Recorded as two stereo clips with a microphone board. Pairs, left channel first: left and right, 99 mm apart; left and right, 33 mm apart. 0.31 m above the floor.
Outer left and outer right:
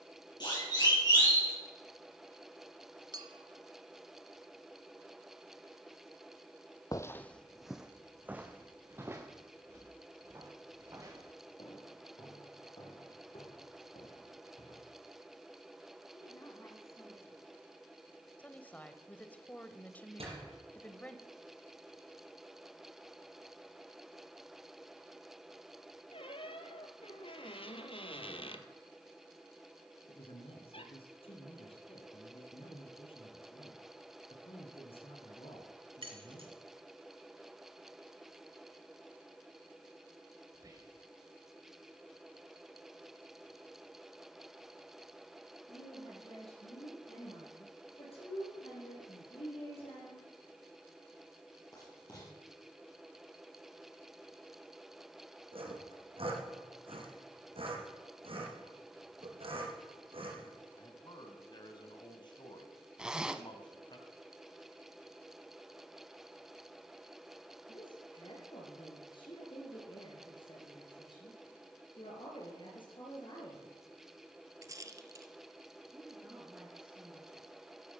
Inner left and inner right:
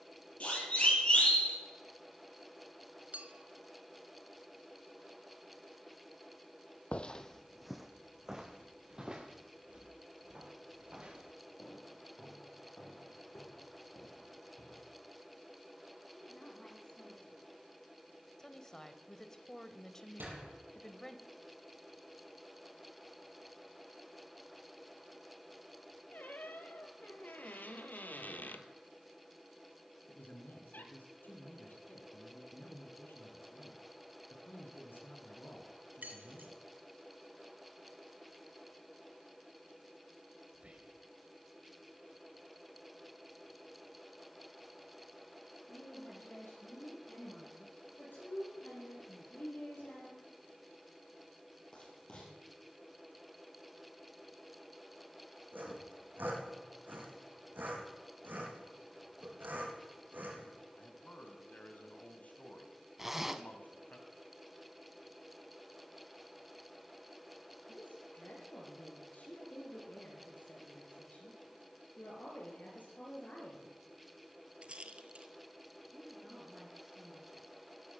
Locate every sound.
0.4 s a siren: 45° left (ahead or behind), 9.5 m; by 1.5 s 40° left (ahead or behind), 10.5 m
3.1 s a clink: 45° right (ahead or behind), 1.0 m
6.9 s footsteps: 35° left (ahead or behind), 0.7 m; by 11.3 s 30° right (ahead or behind), 4 m
11.6 s footsteps: 60° left (ahead or behind), 6 m; by 14.9 s 80° left, 4 m
16.1 s a woman speaking: 30° left (ahead or behind), 3.5 m
18.4 s a woman speaking: 15° left (ahead or behind), 1.0 m
20.2 s a door slam: 80° right, 6.5 m
26.1 s a squeak: 70° left (ahead or behind), 1.0 m
30.1 s a man speaking: 70° left (ahead or behind), 3 m
36.0 s keys jangling: 60° right (ahead or behind), 1.6 m
40.5 s whispering: 40° right (ahead or behind), 1.1 m
45.7 s a woman speaking: 75° left (ahead or behind), 8 m
51.7 s writing: 35° left (ahead or behind), 6.5 m
55.5 s sawing: 70° right (ahead or behind), 3.5 m
60.7 s a man speaking: 50° left (ahead or behind), 2 m
63.0 s a zipper: 10° right (ahead or behind), 0.8 m
67.7 s a woman speaking: 55° left (ahead or behind), 5.5 m
74.6 s a rattle: 35° right (ahead or behind), 0.9 m
75.9 s a woman speaking: 15° right (ahead or behind), 4.5 m